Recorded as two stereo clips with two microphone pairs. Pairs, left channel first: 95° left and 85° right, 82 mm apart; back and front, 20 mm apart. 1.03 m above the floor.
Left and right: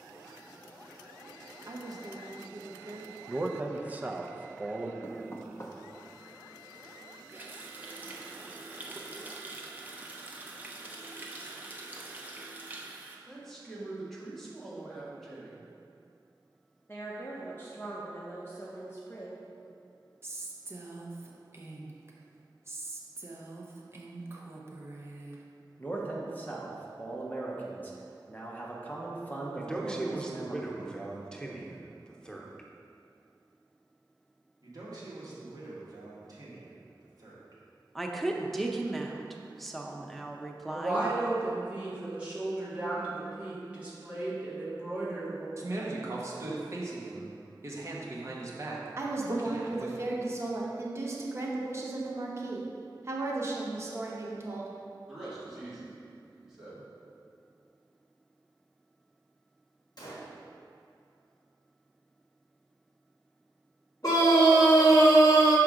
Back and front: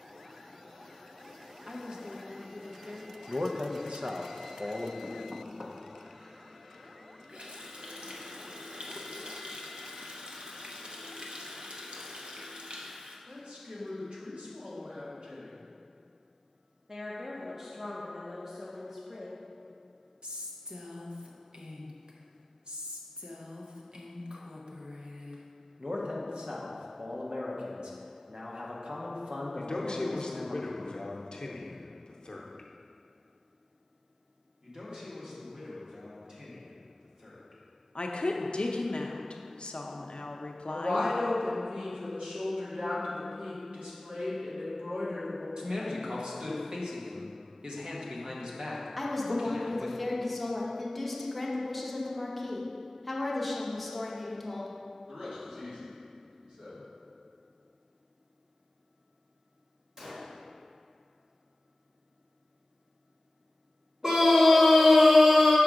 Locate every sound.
1.7 s a woman speaking: 50° right, 0.7 m
3.3 s a man speaking: 20° right, 0.5 m
5.0 s knocking: 35° left, 0.5 m
7.3 s a running tap: 20° right, 0.6 m
13.3 s a man speaking: 5° left, 1.4 m
16.9 s a woman speaking: 60° left, 0.6 m
20.2 s a woman speaking: 35° right, 0.8 m
25.8 s a man speaking: 25° left, 0.9 m
29.6 s a man speaking: 170° left, 0.7 m
34.6 s a man speaking: 50° right, 1.7 m
38.0 s a woman speaking: straight behind, 0.5 m
40.7 s a woman speaking: 15° right, 1.7 m
45.6 s a man speaking: 35° right, 1.1 m
49.0 s a woman speaking: 105° right, 0.8 m
55.1 s a man speaking: 5° right, 2 m
60.0 s a gunshot: 55° left, 1.2 m
64.0 s a scream: 45° left, 1.4 m